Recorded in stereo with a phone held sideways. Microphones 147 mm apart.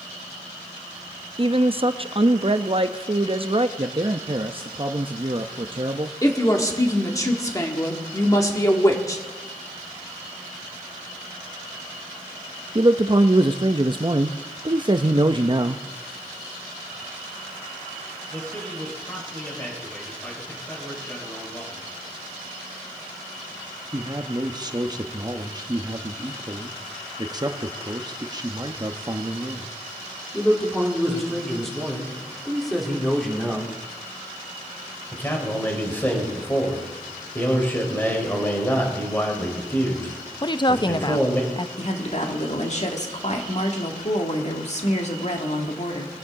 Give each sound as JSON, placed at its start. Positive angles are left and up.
{"t": 1.4, "sound": "a woman speaking", "side_deg": -40, "distance_m": 0.7}
{"t": 3.8, "sound": "a man speaking", "side_deg": -35, "distance_m": 0.7}
{"t": 6.2, "sound": "a woman speaking", "side_deg": 20, "distance_m": 1.9}
{"t": 12.8, "sound": "a man speaking", "side_deg": -35, "distance_m": 0.5}
{"t": 18.3, "sound": "a man speaking", "side_deg": 15, "distance_m": 4.5}
{"t": 23.9, "sound": "a man speaking", "side_deg": -25, "distance_m": 1.1}
{"t": 30.3, "sound": "a man speaking", "side_deg": 0, "distance_m": 3.0}
{"t": 35.1, "sound": "a man speaking", "side_deg": 15, "distance_m": 4.0}
{"t": 40.4, "sound": "a woman speaking", "side_deg": 30, "distance_m": 0.5}
{"t": 41.8, "sound": "a woman speaking", "side_deg": 50, "distance_m": 1.9}